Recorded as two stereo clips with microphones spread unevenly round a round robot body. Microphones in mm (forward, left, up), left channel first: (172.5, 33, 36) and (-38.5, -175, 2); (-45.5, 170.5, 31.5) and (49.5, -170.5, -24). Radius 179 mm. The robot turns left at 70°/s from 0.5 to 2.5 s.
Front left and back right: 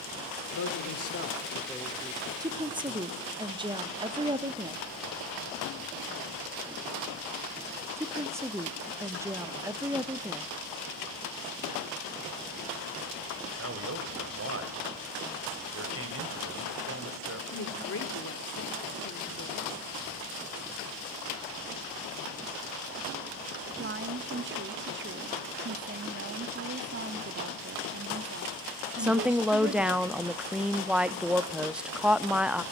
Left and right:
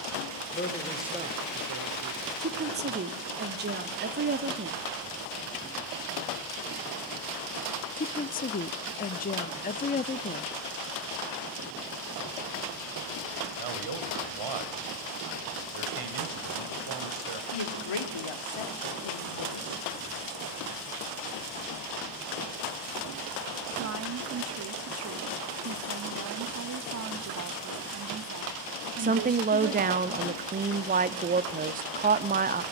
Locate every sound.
0.5 s a man speaking: 45° left, 2.5 m; by 3.1 s 95° right, 2.5 m
2.4 s a woman speaking: 75° right, 1.3 m; by 4.9 s 85° right, 1.3 m
8.0 s a woman speaking: 165° left, 0.5 m
13.6 s a man speaking: 95° right, 2.5 m
17.5 s a woman speaking: 100° left, 1.8 m
23.8 s a woman speaking: 100° right, 0.9 m
29.0 s a woman speaking: 65° right, 0.6 m